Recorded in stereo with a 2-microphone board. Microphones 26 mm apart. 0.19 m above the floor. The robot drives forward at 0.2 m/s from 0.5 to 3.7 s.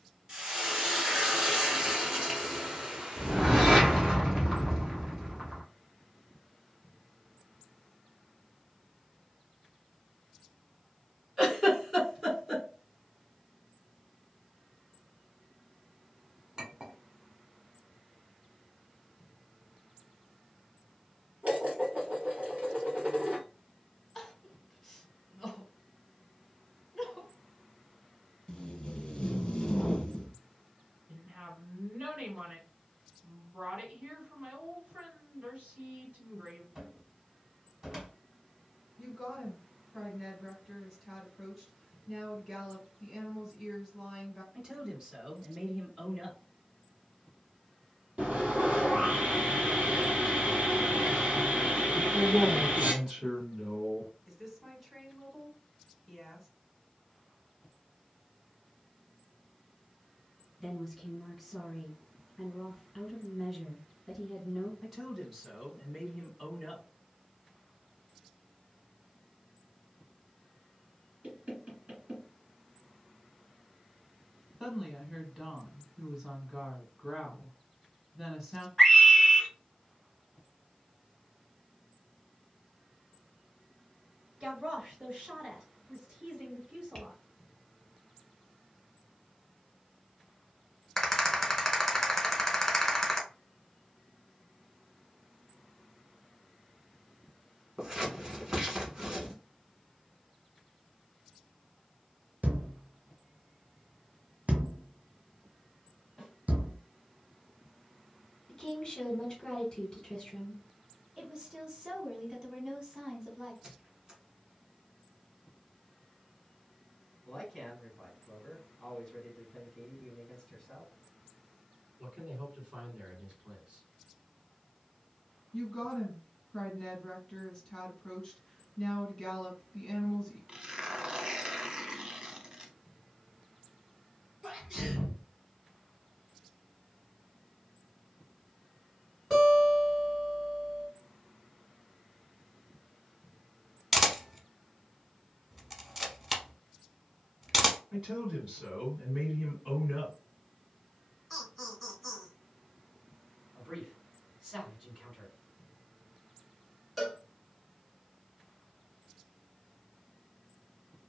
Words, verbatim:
Didn't have no name on it. Brought it here for my old friend Darcy to engrave. You got him, cried Ned Rector as Tad approached, now at gallop, the animal's ears lying back. I told him so and made him own up. Answer no. Is this my train mobile? He asked. Then was King Mark sorry, and wroth out of measure, that he had no... I told him so, and made him own up. Suddenly I heard Don, who was on guard, growl. Then a sound... Gavroche, though shot at, was teasing the fusillade. The king showed much gratitude to Tristram. It was still so early that there were no signs of life. Well, I can, replied Clover, always ready to defend Katie even against herself. What can they hope to find there in his place? You got him, cried Ned Rector as Tad approached, now at a gallop, the animals... I told him so, and made him own up. A brief, savage encounter.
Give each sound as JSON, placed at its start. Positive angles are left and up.
{"t": 0.3, "sound": "frying", "side_deg": -30, "distance_m": 1.4}
{"t": 3.2, "sound": "a whoosh", "side_deg": -25, "distance_m": 1.3}
{"t": 11.4, "sound": "a giggle", "side_deg": -20, "distance_m": 1.4}
{"t": 16.6, "sound": "a clink", "side_deg": -30, "distance_m": 0.8}
{"t": 21.4, "sound": "dishes clattering", "side_deg": -55, "distance_m": 1.4}
{"t": 24.1, "sound": "crying", "side_deg": 5, "distance_m": 0.8}
{"t": 28.5, "sound": "tape being pulled", "side_deg": 35, "distance_m": 0.7}
{"t": 31.1, "sound": "a woman speaking", "side_deg": -55, "distance_m": 1.9}
{"t": 36.8, "sound": "a cupboard door", "side_deg": -25, "distance_m": 1.2}
{"t": 39.0, "sound": "a woman speaking", "side_deg": -5, "distance_m": 1.0}
{"t": 44.5, "sound": "a man speaking", "side_deg": -25, "distance_m": 1.8}
{"t": 48.2, "sound": "sawing", "side_deg": -75, "distance_m": 1.4}
{"t": 51.9, "sound": "a man speaking", "side_deg": -20, "distance_m": 1.6}
{"t": 54.3, "sound": "a woman speaking", "side_deg": -15, "distance_m": 1.0}
{"t": 60.6, "sound": "a woman speaking", "side_deg": -5, "distance_m": 1.6}
{"t": 64.8, "sound": "a man speaking", "side_deg": -10, "distance_m": 1.1}
{"t": 71.2, "sound": "knocking", "side_deg": -55, "distance_m": 1.4}
{"t": 74.6, "sound": "a woman speaking", "side_deg": -10, "distance_m": 1.1}
{"t": 78.8, "sound": "a scream", "side_deg": 10, "distance_m": 1.5}
{"t": 84.4, "sound": "a woman speaking", "side_deg": -30, "distance_m": 2.0}
{"t": 87.0, "sound": "tapping", "side_deg": 20, "distance_m": 1.1}
{"t": 91.0, "sound": "a rattle", "side_deg": 15, "distance_m": 0.7}
{"t": 97.8, "sound": "scissors", "side_deg": -20, "distance_m": 1.1}
{"t": 102.4, "sound": "a thud", "side_deg": -70, "distance_m": 0.5}
{"t": 106.2, "sound": "a snare drum", "side_deg": -25, "distance_m": 1.8}
{"t": 108.5, "sound": "a woman speaking", "side_deg": 25, "distance_m": 1.6}
{"t": 111.2, "sound": "a woman speaking", "side_deg": -30, "distance_m": 1.1}
{"t": 113.6, "sound": "a squeak", "side_deg": -25, "distance_m": 1.0}
{"t": 117.2, "sound": "a man speaking", "side_deg": 10, "distance_m": 1.6}
{"t": 122.0, "sound": "a man speaking", "side_deg": -40, "distance_m": 1.6}
{"t": 125.5, "sound": "a woman speaking", "side_deg": 25, "distance_m": 1.2}
{"t": 130.5, "sound": "tearing paper", "side_deg": -30, "distance_m": 0.6}
{"t": 134.4, "sound": "a sneeze", "side_deg": -25, "distance_m": 1.3}
{"t": 139.3, "sound": "a guitar", "side_deg": -5, "distance_m": 2.0}
{"t": 143.9, "sound": "a camera shutter", "side_deg": -10, "distance_m": 0.5}
{"t": 147.9, "sound": "a man speaking", "side_deg": -25, "distance_m": 1.6}
{"t": 151.3, "sound": "laughter", "side_deg": 0, "distance_m": 1.3}
{"t": 153.6, "sound": "a man speaking", "side_deg": -15, "distance_m": 2.0}
{"t": 157.0, "sound": "a cowbell", "side_deg": 0, "distance_m": 1.1}